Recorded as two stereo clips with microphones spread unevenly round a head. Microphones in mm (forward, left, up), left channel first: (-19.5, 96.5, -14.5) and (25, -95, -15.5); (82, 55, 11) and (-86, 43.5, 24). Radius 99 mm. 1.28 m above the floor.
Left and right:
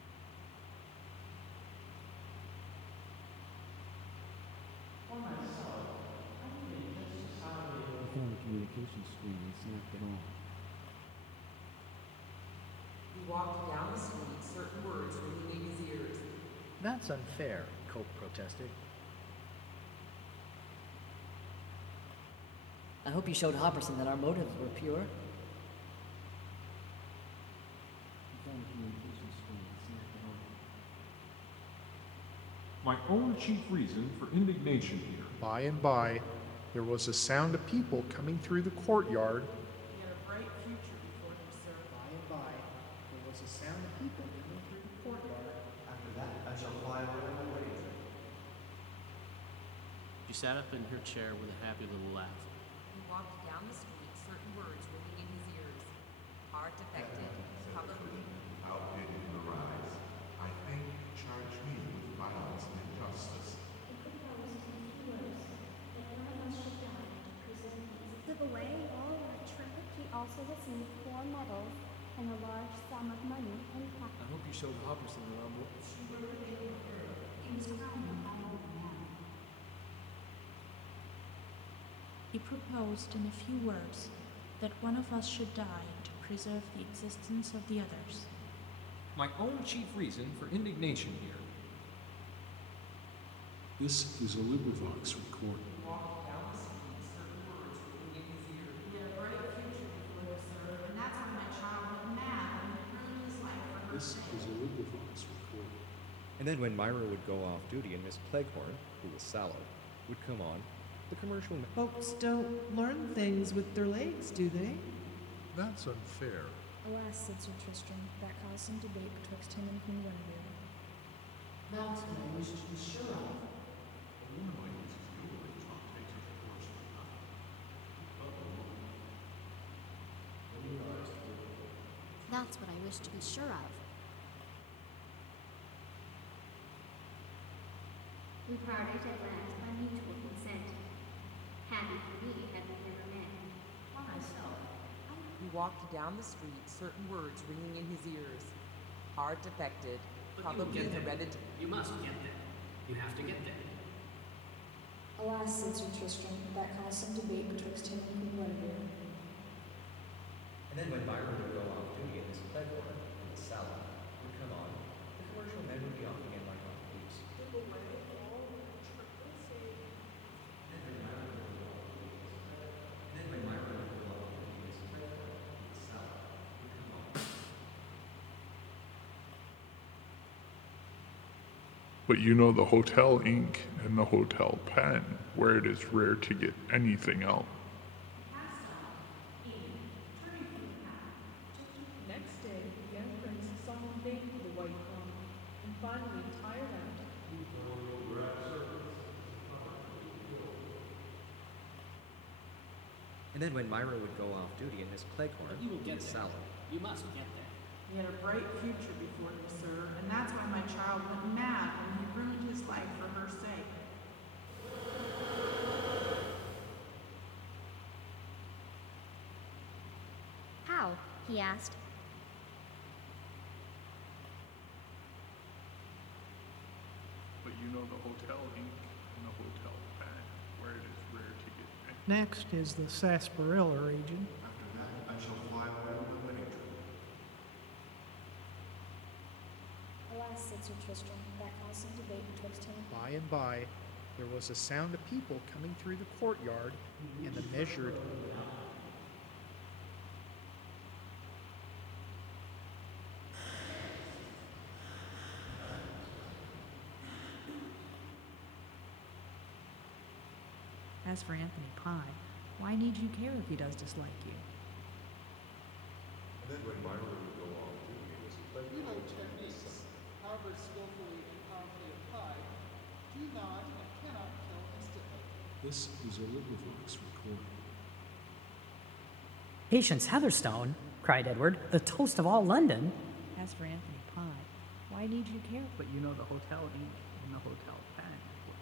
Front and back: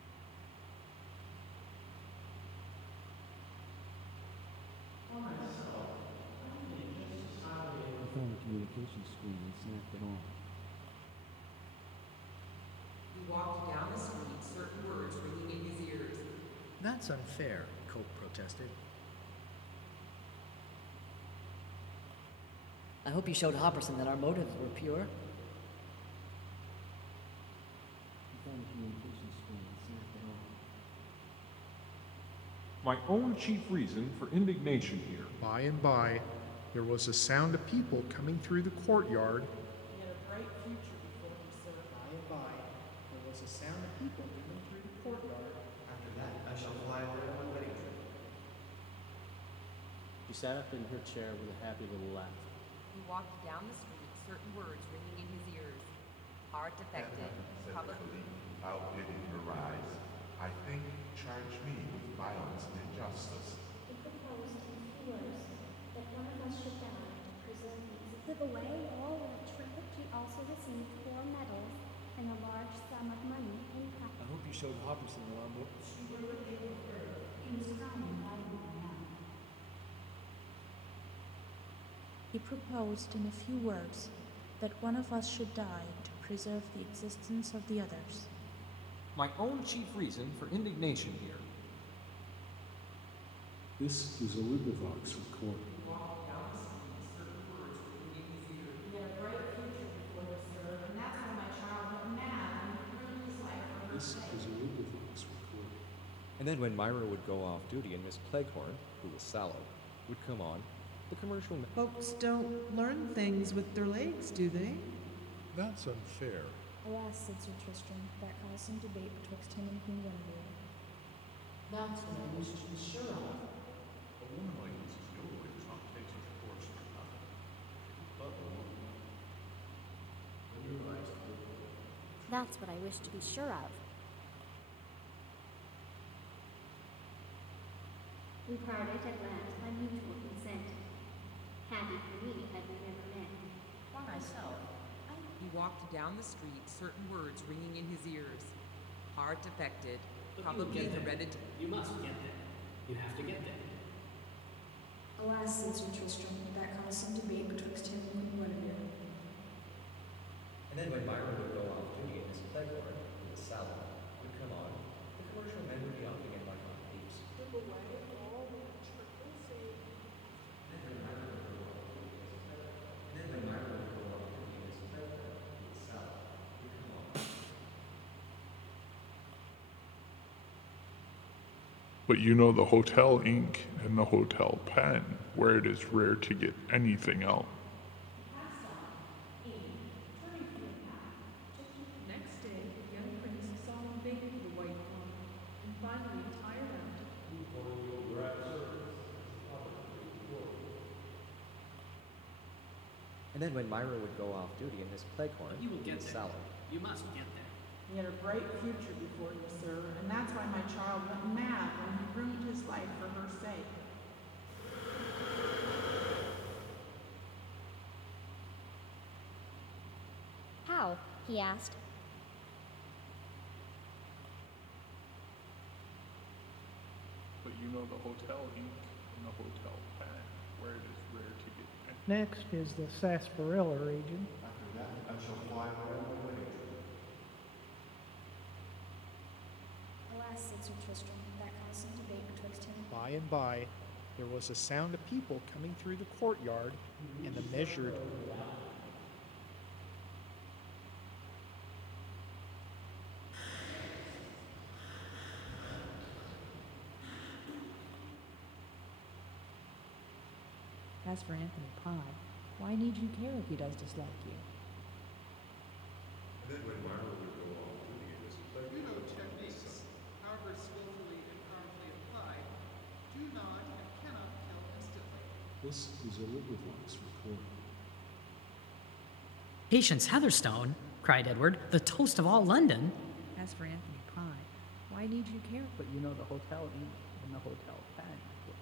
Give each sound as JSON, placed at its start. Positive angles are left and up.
{"t": 5.1, "sound": "a woman speaking", "azimuth_deg": 10, "distance_m": 9.5}
{"t": 8.0, "sound": "a man speaking", "azimuth_deg": -120, "distance_m": 0.6}
{"t": 13.1, "sound": "a woman speaking", "azimuth_deg": 25, "distance_m": 5.0}
{"t": 16.8, "sound": "a man speaking", "azimuth_deg": 5, "distance_m": 1.0}
{"t": 23.1, "sound": "a man speaking", "azimuth_deg": 45, "distance_m": 1.2}
{"t": 28.3, "sound": "a man speaking", "azimuth_deg": 130, "distance_m": 1.8}
{"t": 32.8, "sound": "a man speaking", "azimuth_deg": 95, "distance_m": 1.1}
{"t": 35.4, "sound": "a man speaking", "azimuth_deg": 10, "distance_m": 0.8}
{"t": 39.9, "sound": "a woman speaking", "azimuth_deg": -55, "distance_m": 3.0}
{"t": 41.9, "sound": "a man speaking", "azimuth_deg": 50, "distance_m": 2.5}
{"t": 45.9, "sound": "a man speaking", "azimuth_deg": 30, "distance_m": 9.0}
{"t": 50.3, "sound": "a man speaking", "azimuth_deg": -70, "distance_m": 1.0}
{"t": 52.9, "sound": "a woman speaking", "azimuth_deg": 85, "distance_m": 2.0}
{"t": 57.0, "sound": "a man speaking", "azimuth_deg": 90, "distance_m": 6.5}
{"t": 63.9, "sound": "a woman speaking", "azimuth_deg": 70, "distance_m": 4.0}
{"t": 68.3, "sound": "a woman speaking", "azimuth_deg": -110, "distance_m": 3.0}
{"t": 69.9, "sound": "a woman speaking", "azimuth_deg": 30, "distance_m": 1.4}
{"t": 74.2, "sound": "a man speaking", "azimuth_deg": 135, "distance_m": 1.6}
{"t": 75.8, "sound": "a man speaking", "azimuth_deg": -30, "distance_m": 9.5}
{"t": 77.4, "sound": "a woman speaking", "azimuth_deg": -80, "distance_m": 7.0}
{"t": 82.3, "sound": "a woman speaking", "azimuth_deg": 110, "distance_m": 1.4}
{"t": 89.2, "sound": "a man speaking", "azimuth_deg": 70, "distance_m": 1.3}
{"t": 93.8, "sound": "a man speaking", "azimuth_deg": -75, "distance_m": 1.7}
{"t": 95.7, "sound": "a woman speaking", "azimuth_deg": 10, "distance_m": 8.5}
{"t": 98.8, "sound": "a woman speaking", "azimuth_deg": -60, "distance_m": 10.0}
{"t": 103.9, "sound": "a man speaking", "azimuth_deg": 175, "distance_m": 3.0}
{"t": 106.4, "sound": "a man speaking", "azimuth_deg": -40, "distance_m": 0.6}
{"t": 111.8, "sound": "a woman speaking", "azimuth_deg": 155, "distance_m": 1.4}
{"t": 115.5, "sound": "a man speaking", "azimuth_deg": 135, "distance_m": 0.7}
{"t": 116.8, "sound": "a woman speaking", "azimuth_deg": -115, "distance_m": 1.4}
{"t": 121.7, "sound": "a woman speaking", "azimuth_deg": 65, "distance_m": 5.0}
{"t": 124.2, "sound": "a man speaking", "azimuth_deg": 100, "distance_m": 5.5}
{"t": 130.5, "sound": "a man speaking", "azimuth_deg": -15, "distance_m": 6.5}
{"t": 132.3, "sound": "a woman speaking", "azimuth_deg": 105, "distance_m": 0.8}
{"t": 138.5, "sound": "a woman speaking", "azimuth_deg": -90, "distance_m": 3.0}
{"t": 143.9, "sound": "a woman speaking", "azimuth_deg": 95, "distance_m": 8.0}
{"t": 145.4, "sound": "a woman speaking", "azimuth_deg": -5, "distance_m": 1.0}
{"t": 150.4, "sound": "a man speaking", "azimuth_deg": -55, "distance_m": 4.0}
{"t": 155.2, "sound": "a woman speaking", "azimuth_deg": -10, "distance_m": 3.5}
{"t": 160.7, "sound": "a man speaking", "azimuth_deg": 50, "distance_m": 6.0}
{"t": 167.4, "sound": "a woman speaking", "azimuth_deg": 125, "distance_m": 5.0}
{"t": 170.6, "sound": "a man speaking", "azimuth_deg": -35, "distance_m": 9.5}
{"t": 173.1, "sound": "a man speaking", "azimuth_deg": -40, "distance_m": 9.5}
{"t": 177.2, "sound": "a snare drum", "azimuth_deg": 130, "distance_m": 1.5}
{"t": 182.1, "sound": "a man speaking", "azimuth_deg": 55, "distance_m": 0.5}
{"t": 188.2, "sound": "a woman speaking", "azimuth_deg": -60, "distance_m": 5.5}
{"t": 192.0, "sound": "a woman speaking", "azimuth_deg": 160, "distance_m": 3.0}
{"t": 197.3, "sound": "a man speaking", "azimuth_deg": -60, "distance_m": 7.5}
{"t": 203.3, "sound": "a man speaking", "azimuth_deg": -105, "distance_m": 0.9}
{"t": 205.5, "sound": "a man speaking", "azimuth_deg": -10, "distance_m": 2.5}
{"t": 207.9, "sound": "a woman speaking", "azimuth_deg": -100, "distance_m": 2.5}
{"t": 214.5, "sound": "breathing", "azimuth_deg": -10, "distance_m": 1.9}
{"t": 220.7, "sound": "a woman speaking", "azimuth_deg": 65, "distance_m": 0.8}
{"t": 227.4, "sound": "a man speaking", "azimuth_deg": 125, "distance_m": 1.8}
{"t": 232.1, "sound": "a man speaking", "azimuth_deg": -80, "distance_m": 0.6}
{"t": 234.4, "sound": "a man speaking", "azimuth_deg": -70, "distance_m": 7.0}
{"t": 240.1, "sound": "a woman speaking", "azimuth_deg": 165, "distance_m": 2.5}
{"t": 242.9, "sound": "a man speaking", "azimuth_deg": 55, "distance_m": 0.5}
{"t": 247.0, "sound": "a man speaking", "azimuth_deg": -60, "distance_m": 5.0}
{"t": 253.3, "sound": "whispering", "azimuth_deg": 0, "distance_m": 9.0}
{"t": 257.5, "sound": "a splash", "azimuth_deg": -20, "distance_m": 8.5}
{"t": 261.1, "sound": "a woman speaking", "azimuth_deg": -110, "distance_m": 0.7}
{"t": 266.4, "sound": "a man speaking", "azimuth_deg": 30, "distance_m": 5.0}
{"t": 268.7, "sound": "a woman speaking", "azimuth_deg": -10, "distance_m": 3.5}
{"t": 275.6, "sound": "a man speaking", "azimuth_deg": -105, "distance_m": 1.6}
{"t": 279.7, "sound": "a man speaking", "azimuth_deg": 0, "distance_m": 0.5}
{"t": 283.4, "sound": "a woman speaking", "azimuth_deg": -135, "distance_m": 0.6}
{"t": 285.8, "sound": "a man speaking", "azimuth_deg": -65, "distance_m": 0.6}